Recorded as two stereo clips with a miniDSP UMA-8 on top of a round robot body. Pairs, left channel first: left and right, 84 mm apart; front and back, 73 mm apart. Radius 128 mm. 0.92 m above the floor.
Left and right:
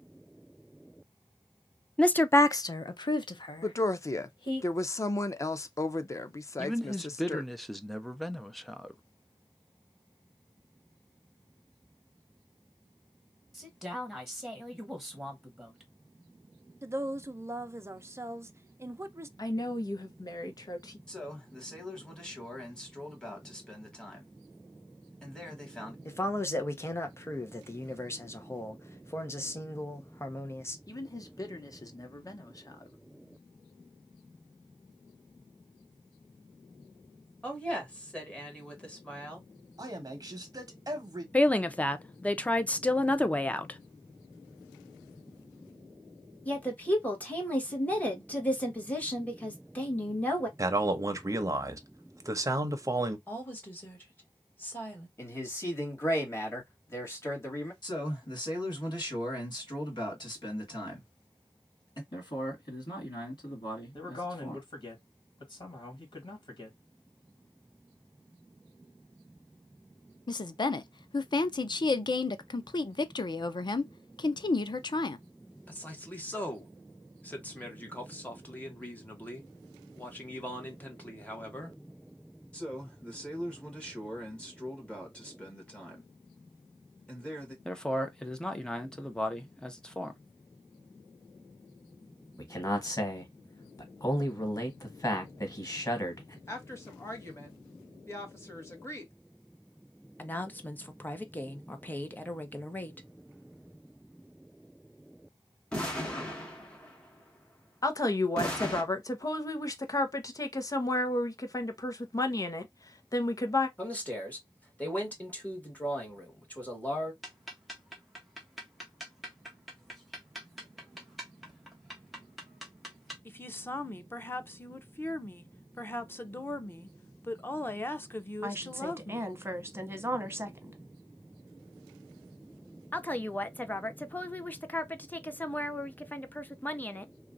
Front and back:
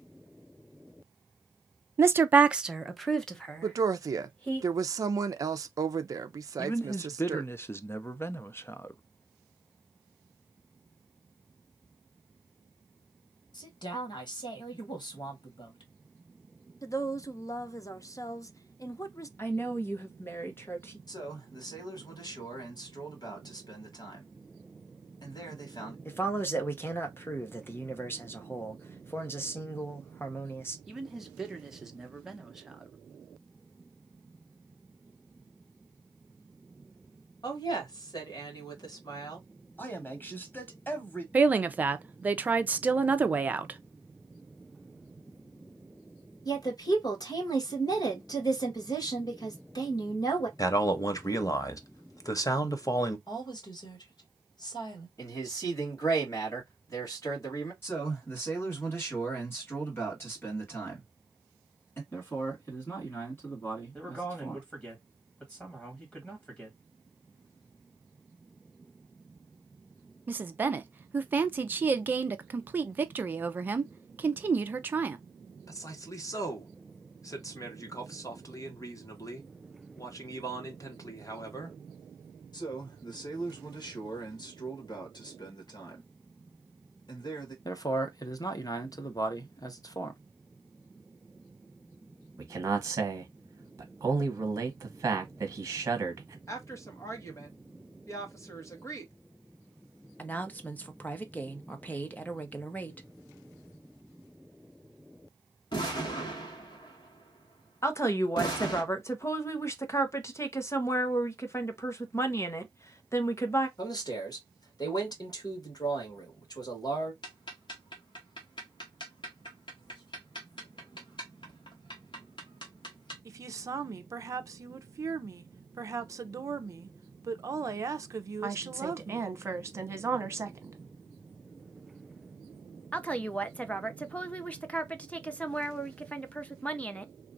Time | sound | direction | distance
2.0 | a woman speaking | 165° left | 0.5 m
3.6 | a woman speaking | 140° left | 0.5 m
6.6 | a man speaking | straight ahead | 0.6 m
13.5 | a woman speaking | straight ahead | 1.4 m
16.8 | a woman speaking | 35° right | 0.7 m
19.4 | a woman speaking | 55° left | 1.1 m
21.1 | a man speaking | 10° left | 2 m
26.1 | a man speaking | 40° left | 0.8 m
30.9 | a man speaking | 95° left | 1.0 m
37.4 | a woman speaking | 10° left | 1.8 m
39.8 | a man speaking | 60° right | 1.1 m
41.3 | a woman speaking | 140° left | 0.6 m
46.5 | a woman speaking | 20° left | 1.6 m
50.6 | a man speaking | 40° right | 0.8 m
53.3 | a woman speaking | 20° left | 2.0 m
55.2 | a man speaking | 35° left | 2 m
57.8 | a man speaking | 55° left | 2 m
62.1 | a man speaking | 55° left | 2.5 m
63.9 | a man speaking | 70° left | 1.6 m
70.3 | a woman speaking | 115° left | 0.6 m
75.7 | a man speaking | 25° left | 1.5 m
82.5 | a man speaking | 10° left | 1.5 m
87.7 | a man speaking | 10° left | 1.0 m
92.4 | a man speaking | 135° left | 1.3 m
96.5 | a woman speaking | 35° left | 1.4 m
100.2 | a woman speaking | 40° left | 0.8 m
105.7 | an explosion | 10° left | 0.9 m
107.8 | a woman speaking | 45° left | 0.8 m
113.8 | a man speaking | 15° left | 1.8 m
117.2 | ticking | straight ahead | 0.8 m
123.2 | a woman speaking | 150° left | 0.6 m
128.4 | a woman speaking | 145° right | 0.8 m
132.9 | a woman speaking | 45° left | 0.7 m